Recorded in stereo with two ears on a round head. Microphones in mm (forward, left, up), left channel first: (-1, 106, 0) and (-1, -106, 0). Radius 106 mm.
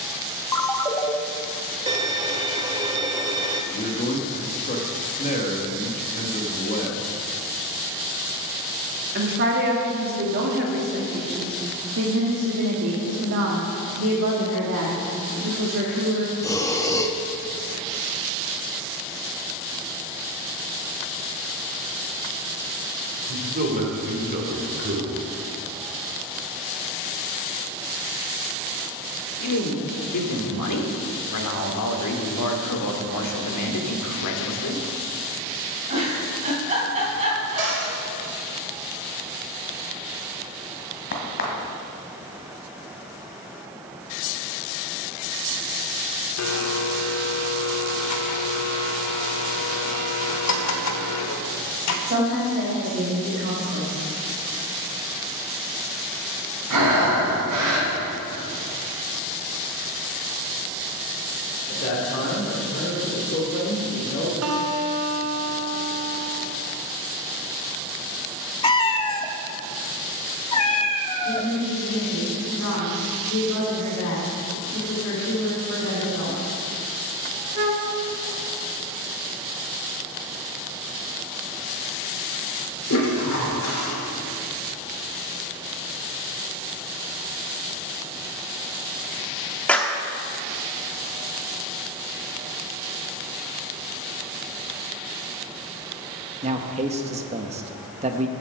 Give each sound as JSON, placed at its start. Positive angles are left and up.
{"t": 0.5, "sound": "a ringtone", "side_deg": 15, "distance_m": 0.6}
{"t": 1.9, "sound": "a violin", "side_deg": -20, "distance_m": 0.6}
{"t": 3.7, "sound": "a man speaking", "side_deg": 35, "distance_m": 1.4}
{"t": 9.2, "sound": "a woman speaking", "side_deg": -45, "distance_m": 1.8}
{"t": 12.0, "sound": "a woman speaking", "side_deg": -60, "distance_m": 1.4}
{"t": 16.4, "sound": "breathing", "side_deg": 15, "distance_m": 0.6}
{"t": 23.3, "sound": "a man speaking", "side_deg": -45, "distance_m": 2.5}
{"t": 29.4, "sound": "a man speaking", "side_deg": 80, "distance_m": 1.8}
{"t": 35.9, "sound": "a giggle", "side_deg": -30, "distance_m": 3.5}
{"t": 37.6, "sound": "a cupboard door", "side_deg": -55, "distance_m": 1.8}
{"t": 41.1, "sound": "a crack", "side_deg": 50, "distance_m": 2.0}
{"t": 46.4, "sound": "a blender", "side_deg": 75, "distance_m": 1.1}
{"t": 52.1, "sound": "a woman speaking", "side_deg": -45, "distance_m": 4.5}
{"t": 56.7, "sound": "breathing", "side_deg": -85, "distance_m": 3.0}
{"t": 61.7, "sound": "a man speaking", "side_deg": 40, "distance_m": 2.0}
{"t": 64.4, "sound": "a guitar", "side_deg": -65, "distance_m": 1.6}
{"t": 68.6, "sound": "a cat meowing", "side_deg": 25, "distance_m": 0.6}
{"t": 71.2, "sound": "a woman speaking", "side_deg": 70, "distance_m": 3.5}
{"t": 77.5, "sound": "a flute", "side_deg": -30, "distance_m": 1.8}
{"t": 82.9, "sound": "a toilet flushing", "side_deg": 65, "distance_m": 3.0}
{"t": 89.7, "sound": "a clap", "side_deg": 5, "distance_m": 0.9}
{"t": 96.4, "sound": "a man speaking", "side_deg": -30, "distance_m": 0.8}